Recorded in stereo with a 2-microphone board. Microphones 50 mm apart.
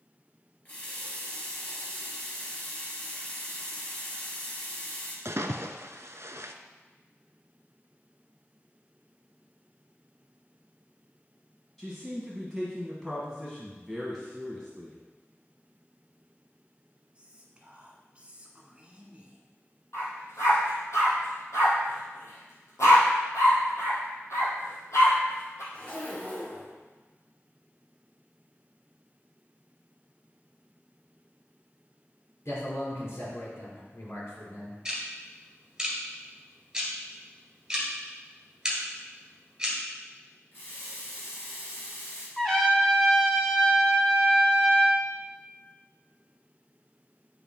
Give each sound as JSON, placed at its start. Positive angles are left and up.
{"t": 0.7, "sound": "a running tap", "side_deg": 25, "distance_m": 2.5}
{"t": 5.2, "sound": "a splash", "side_deg": -70, "distance_m": 0.5}
{"t": 11.8, "sound": "a man speaking", "side_deg": 5, "distance_m": 1.4}
{"t": 17.1, "sound": "whispering", "side_deg": -25, "distance_m": 1.5}
{"t": 19.9, "sound": "a dog barking", "side_deg": 70, "distance_m": 2.5}
{"t": 25.7, "sound": "a zipper", "side_deg": 30, "distance_m": 2.0}
{"t": 32.5, "sound": "a man speaking", "side_deg": 65, "distance_m": 3.5}
{"t": 34.9, "sound": "ticking", "side_deg": -15, "distance_m": 1.9}
{"t": 40.5, "sound": "a running tap", "side_deg": 45, "distance_m": 3.0}
{"t": 42.4, "sound": "a trumpet", "side_deg": 10, "distance_m": 1.2}